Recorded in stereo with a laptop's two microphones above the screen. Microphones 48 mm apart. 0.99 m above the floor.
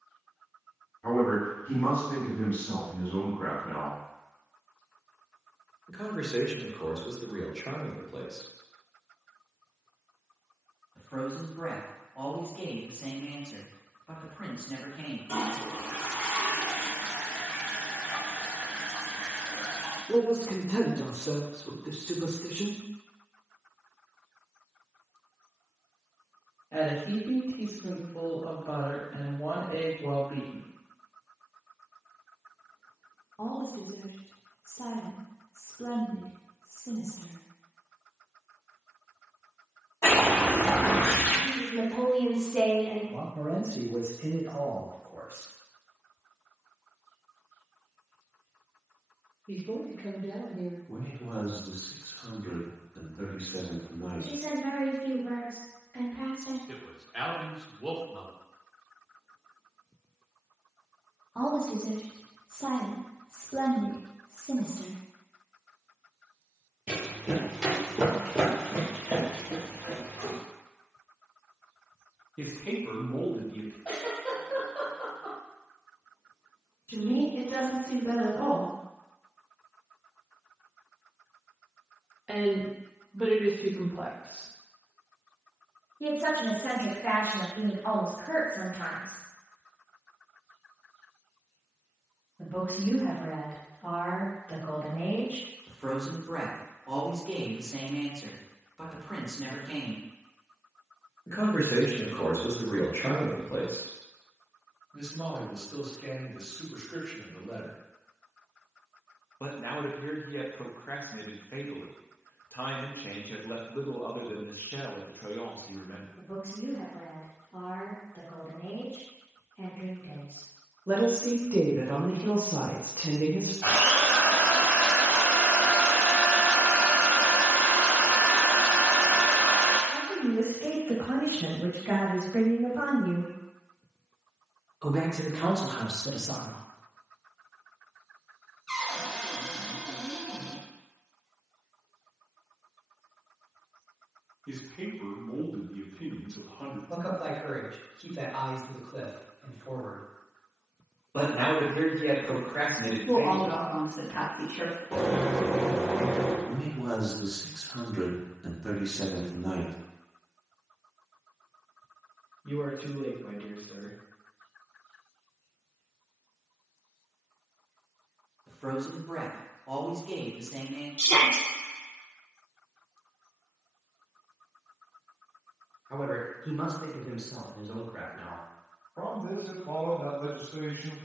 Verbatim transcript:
However, he must think of himself in his own craft now. The conversation, of course, was the real charm of the place. The frozen breath always gave the same answer, but the prince never came. Let us content ourselves with this superstition. Add a heaping teaspoonful of butter and one egg well beaten. All is deserted, silent, splendid, sinister. Napoleon stayed and... Montmorency was in it all, of course. Before you come down here... When it was the six hundred thirty-seventh night... She said very few words, and passed it. It was Albie's wolf mother. All was deserted, silent, splendid, sinister. His paper molded you. To me, it doesn't seem bad at all. And, but it is too complex. He had such an eccentric fashion of being almost curt sometimes. The books you have read are The Golden Age. The Frozen Breath always gave the same answer, but the prince never came. The conversation, of course, was the real charm of the place. Miss Molly was still scanning the superscription of the letter. But now it appeared he had procrastinated fatally. Time and change had left little other than the shell of the Troyons he remembered. The books you have read are The Golden Age and Dream Pins. Let us seek David on the hillsides tending his... You escape the punishment which God is bringing upon you. Go back to the council house, Citizen. His paper molded the opinions of hundreds. Look up thy courage, keep thy eyes to the cliff, and forward. But now it appeared he had procrastinated. We'll all go on to the top, be sure. When it was the six hundred thirty-seventh night. You are too late, my dear sir. The frozen breath always gave the same answer. However, he must think of himself in his own craft now. From this it followed that legislation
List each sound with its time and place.
1.0 s a man speaking: 50° left (ahead or behind), 1.8 m
5.9 s a man speaking: 5° right (ahead or behind), 0.7 m
10.9 s a man speaking: 25° left (ahead or behind), 1.2 m
15.3 s a toilet flushing: 60° left (ahead or behind), 1.8 m
20.1 s a man speaking: 60° left (ahead or behind), 1.2 m
26.7 s a woman speaking: 75° left (ahead or behind), 1.1 m
33.4 s a woman speaking: 65° left (ahead or behind), 0.6 m
40.0 s a whoosh: 80° left, 1.0 m
41.4 s a woman speaking: centre (ahead or behind), 0.5 m
43.1 s a man speaking: 55° right (ahead or behind), 0.6 m
49.5 s a man speaking: 55° left (ahead or behind), 1.3 m
50.9 s a man speaking: 70° left (ahead or behind), 1.3 m
54.2 s a woman speaking: 65° left (ahead or behind), 1.4 m
56.7 s a man speaking: centre (ahead or behind), 0.8 m
61.4 s a woman speaking: 20° left (ahead or behind), 0.7 m
66.9 s running footsteps: 25° right (ahead or behind), 1.0 m; by 70.3 s 50° left (ahead or behind), 1.7 m
72.4 s a man speaking: 30° left (ahead or behind), 0.7 m
73.8 s a giggle: 25° left (ahead or behind), 1.0 m
76.9 s a woman speaking: 60° left (ahead or behind), 1.7 m
82.3 s a woman speaking: 25° right (ahead or behind), 0.6 m
86.0 s a woman speaking: 60° left (ahead or behind), 1.4 m
92.4 s a woman speaking: 35° left (ahead or behind), 0.9 m
95.7 s a man speaking: 5° right (ahead or behind), 0.9 m
101.3 s a man speaking: 65° left (ahead or behind), 0.6 m
104.9 s a man speaking: 10° left (ahead or behind), 0.8 m
109.4 s a man speaking: 50° left (ahead or behind), 0.5 m
116.2 s a woman speaking: 60° left (ahead or behind), 0.9 m
120.9 s a woman speaking: 40° right (ahead or behind), 0.5 m
123.6 s a drill: 50° left (ahead or behind), 1.5 m
129.9 s a woman speaking: 60° right (ahead or behind), 0.6 m
134.8 s a man speaking: 10° right (ahead or behind), 0.6 m
138.7 s a cupboard door: 5° left (ahead or behind), 0.8 m
144.5 s a man speaking: 10° right (ahead or behind), 0.8 m
146.9 s a man speaking: 15° left (ahead or behind), 0.9 m
151.1 s a man speaking: 55° left (ahead or behind), 1.6 m
153.1 s a woman speaking: 45° left (ahead or behind), 1.0 m
154.9 s boiling: 25° left (ahead or behind), 0.5 m
156.4 s a man speaking: 5° left (ahead or behind), 0.6 m
162.4 s a man speaking: 35° left (ahead or behind), 1.0 m
168.5 s a man speaking: centre (ahead or behind), 0.6 m
171.0 s a shout: 25° left (ahead or behind), 0.6 m
175.9 s a man speaking: 15° right (ahead or behind), 0.7 m
179.0 s a man speaking: 60° left (ahead or behind), 1.5 m